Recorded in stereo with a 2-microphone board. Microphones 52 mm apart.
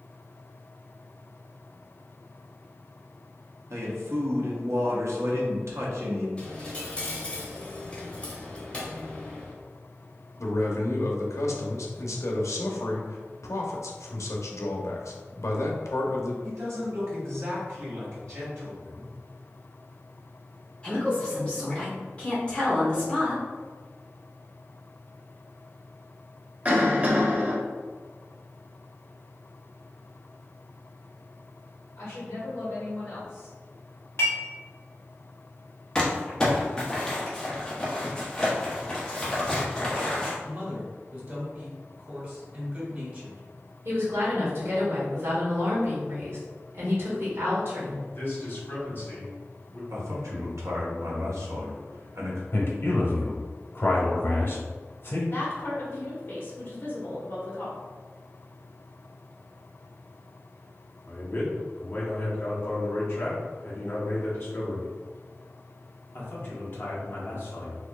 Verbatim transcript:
I had food and water, so I didn't touch any. The revenue of the customs, instead of suffering, profits from such drawbacks. By that part of the... He doesn't look exactly like a gentleman. Chemicals of some sort, I can't tell on the spot. I should never love anyone else. And good-natured. He was glad enough to get away without an alarm being raised, and he took the owl turn. This discrepancy... I thought you looked tired when I last saw you, and, and ill of you, cried Lord Grannis. Think... That part of the human face which is visible above the top. I admit, the way I have got on the right track, had you not made that discovery. I thought you looked tired when I last saw you.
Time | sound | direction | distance
3.7 | a man speaking | 70° right (ahead or behind) | 0.9 m
6.4 | a dropped coin | 20° left (ahead or behind) | 1.0 m
10.4 | a man speaking | 80° left | 0.6 m
16.4 | a man speaking | 75° right (ahead or behind) | 1.6 m
20.8 | a woman speaking | 25° left (ahead or behind) | 1.1 m
26.6 | a cough | 35° right (ahead or behind) | 1.2 m
32.0 | a woman speaking | 55° left (ahead or behind) | 1.5 m
34.2 | dishes clattering | 65° left (ahead or behind) | 1.1 m
36.0 | crumpling | 15° left (ahead or behind) | 1.0 m
40.4 | a man speaking | 40° right (ahead or behind) | 1.7 m
43.9 | a woman speaking | 55° right (ahead or behind) | 1.5 m
48.1 | a man speaking | 45° left (ahead or behind) | 1.6 m
49.9 | a man speaking | 85° right | 1.1 m
52.5 | a man speaking | 55° left (ahead or behind) | 0.7 m
55.3 | a woman speaking | 45° left (ahead or behind) | 1.2 m
61.1 | a man speaking | 50° left (ahead or behind) | 0.8 m
66.1 | a man speaking | 45° left (ahead or behind) | 1.2 m